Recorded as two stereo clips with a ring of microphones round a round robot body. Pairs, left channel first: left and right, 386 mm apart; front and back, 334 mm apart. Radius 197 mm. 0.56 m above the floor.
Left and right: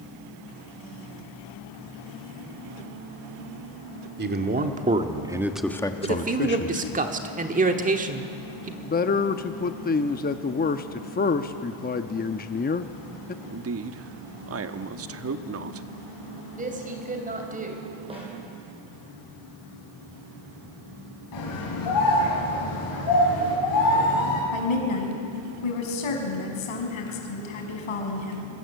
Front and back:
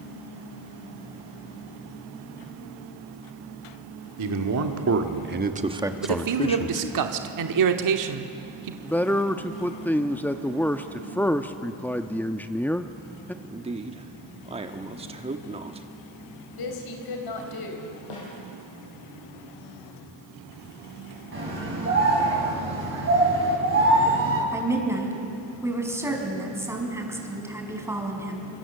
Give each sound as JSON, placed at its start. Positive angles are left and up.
{"t": 4.2, "sound": "a man speaking", "azimuth_deg": -150, "distance_m": 1.9}
{"t": 6.0, "sound": "a man speaking", "azimuth_deg": -160, "distance_m": 1.2}
{"t": 8.8, "sound": "a man speaking", "azimuth_deg": 75, "distance_m": 0.7}
{"t": 13.4, "sound": "a man speaking", "azimuth_deg": -115, "distance_m": 1.0}
{"t": 16.6, "sound": "a woman speaking", "azimuth_deg": -20, "distance_m": 3.5}
{"t": 18.1, "sound": "a snare drum", "azimuth_deg": -15, "distance_m": 6.5}
{"t": 21.3, "sound": "a scream", "azimuth_deg": 130, "distance_m": 4.0}
{"t": 24.5, "sound": "a woman speaking", "azimuth_deg": 100, "distance_m": 5.0}